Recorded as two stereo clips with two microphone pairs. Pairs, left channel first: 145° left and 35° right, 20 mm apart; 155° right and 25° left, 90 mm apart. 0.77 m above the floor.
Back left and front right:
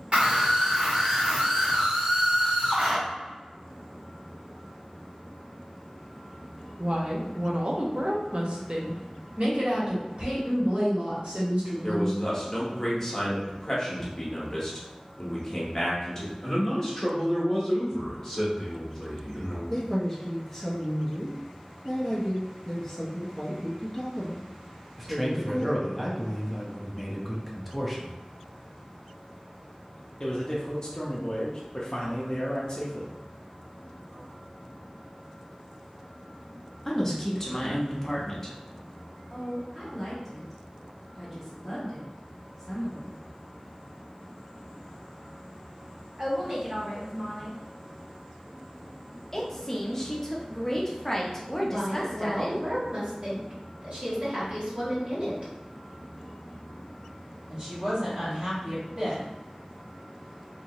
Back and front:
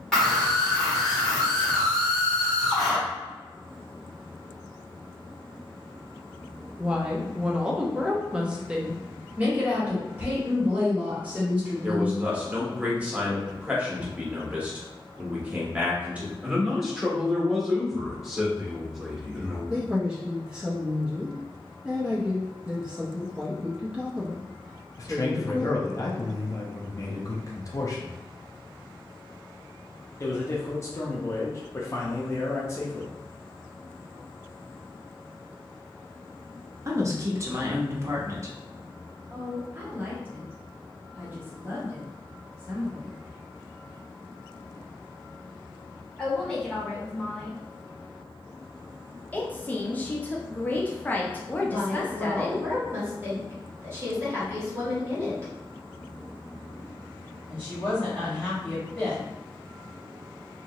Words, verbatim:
Why, what all the world must think. Make it out to Peyton Blaylock, said Mister There was thus no great sign of depression to be noticed when we came back into... And a nice trouble there was over it, said the old lady. You know. They furnished me with something to do, and I did. There was something quite good to talk about. If trained for it early, I believe I would have made a good contortion. It was a difficult stormy voyage, but finally they arrived safely. I must keep to my own compartment. Oh, I liked it. I just loved it. Some of it. Oh, we'll make it all right with Molly. It seems she took great fright or disgust at it. The world must think that she is the happiest woman in it. And she wasn't unhappy a bit.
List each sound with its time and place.
0.1 s a scream: 70° right, 2.0 m
6.8 s a woman speaking: 45° right, 0.7 m
9.4 s a woman speaking: 45° right, 1.7 m
11.8 s a man speaking: 85° left, 1.0 m
16.4 s a man speaking: 100° left, 1.2 m
19.7 s a man speaking: 65° left, 0.6 m
25.0 s a man speaking: 125° right, 0.7 m
30.2 s a man speaking: 165° left, 0.5 m
36.9 s a woman speaking: 70° left, 0.7 m
39.3 s a woman speaking: 45° left, 1.1 m
46.2 s a woman speaking: 80° right, 1.1 m
49.3 s a woman speaking: 155° left, 0.6 m
51.7 s a woman speaking: 30° right, 1.7 m
57.5 s a woman speaking: 75° right, 1.4 m